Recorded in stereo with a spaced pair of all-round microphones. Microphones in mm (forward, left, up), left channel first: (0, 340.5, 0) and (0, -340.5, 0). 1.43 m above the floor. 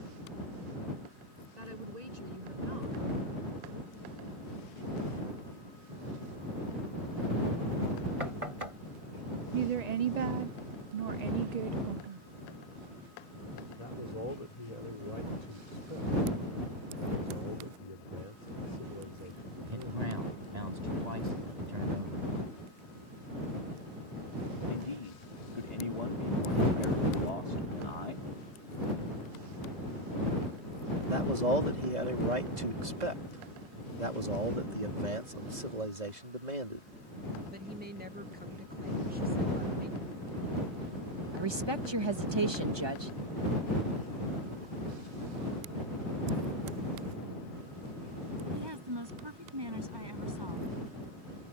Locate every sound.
1.6 s a woman speaking: 70° right (ahead or behind)
8.2 s knocking: 50° right (ahead or behind)
9.5 s a woman speaking: 70° right (ahead or behind)
13.8 s a man speaking: 65° left (ahead or behind)
19.6 s a man speaking: 75° right (ahead or behind)
24.7 s a man speaking: 75° left (ahead or behind)
31.1 s a man speaking: 85° right
37.5 s a woman speaking: 15° right (ahead or behind)
41.3 s a woman speaking: 40° right (ahead or behind)
48.5 s a woman speaking: 35° right (ahead or behind)